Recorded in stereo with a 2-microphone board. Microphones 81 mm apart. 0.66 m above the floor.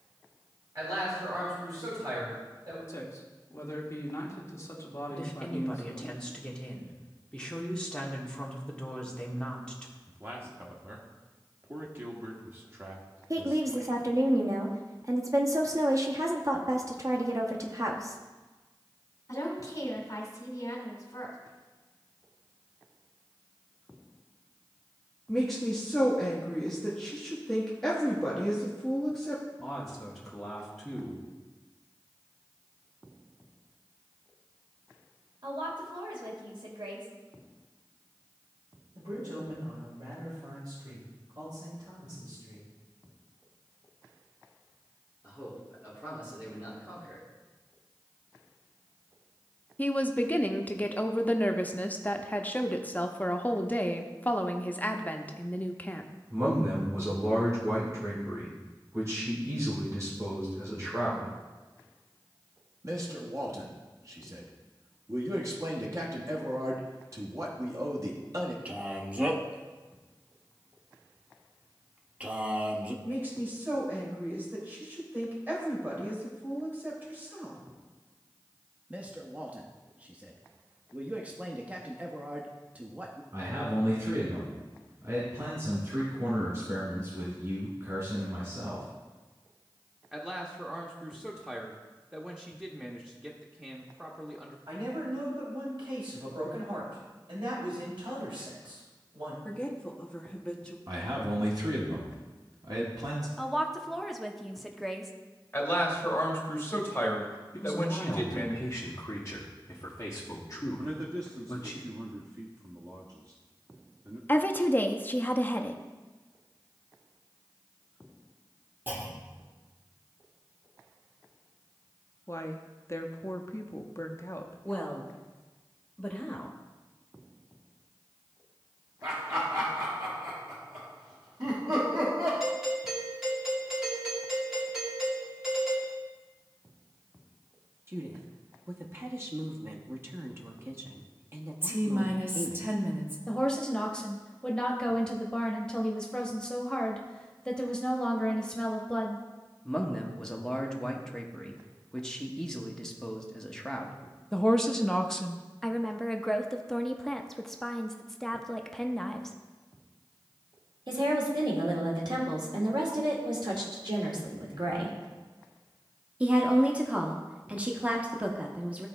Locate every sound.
0.8 s a man speaking: 50° right (ahead or behind), 3.5 m
2.9 s a man speaking: 35° left (ahead or behind), 1.4 m
5.1 s a woman speaking: 10° left (ahead or behind), 1.3 m
10.1 s a man speaking: 30° right (ahead or behind), 1.2 m
13.3 s a woman speaking: 40° right (ahead or behind), 0.9 m
19.3 s a woman speaking: 40° left (ahead or behind), 2 m
25.3 s a woman speaking: 5° left (ahead or behind), 1.1 m
29.6 s a man speaking: centre (ahead or behind), 1.7 m
35.4 s a woman speaking: 75° right (ahead or behind), 2 m
39.0 s a man speaking: 65° right (ahead or behind), 3 m
45.2 s a man speaking: 20° right (ahead or behind), 2 m
49.8 s a woman speaking: 20° left (ahead or behind), 0.6 m
56.3 s a man speaking: 40° right (ahead or behind), 2 m
62.8 s a man speaking: 40° right (ahead or behind), 1.1 m
68.7 s a man speaking: 15° right (ahead or behind), 0.9 m
73.0 s a woman speaking: 25° right (ahead or behind), 2.5 m
78.9 s a man speaking: 15° right (ahead or behind), 0.7 m
83.3 s a man speaking: 50° right (ahead or behind), 2.5 m
90.1 s a man speaking: 10° right (ahead or behind), 0.7 m
94.7 s a man speaking: 75° right (ahead or behind), 2.5 m
99.5 s a woman speaking: 10° left (ahead or behind), 1.0 m
100.9 s a man speaking: 55° right (ahead or behind), 1.3 m
103.4 s a woman speaking: centre (ahead or behind), 0.8 m
105.5 s a man speaking: 20° left (ahead or behind), 2.5 m
107.5 s a man speaking: 35° left (ahead or behind), 1.1 m
110.8 s a man speaking: 45° right (ahead or behind), 0.8 m
114.3 s a woman speaking: 25° left (ahead or behind), 0.5 m
118.9 s a clunk: 25° right (ahead or behind), 3 m
122.3 s a woman speaking: 35° left (ahead or behind), 0.7 m
124.7 s a woman speaking: 15° left (ahead or behind), 0.8 m
129.0 s laughter: 55° right (ahead or behind), 1.9 m
132.4 s a doorbell: 5° right (ahead or behind), 2 m
137.9 s a woman speaking: 30° right (ahead or behind), 0.9 m
141.6 s a woman speaking: 25° right (ahead or behind), 1.2 m
143.3 s a woman speaking: 10° left (ahead or behind), 1.0 m
149.7 s a man speaking: 5° left (ahead or behind), 1.0 m
154.3 s a woman speaking: 5° left (ahead or behind), 0.6 m
155.6 s a woman speaking: 5° left (ahead or behind), 0.6 m
160.9 s a woman speaking: 65° right (ahead or behind), 1.9 m
166.2 s a woman speaking: 15° right (ahead or behind), 0.8 m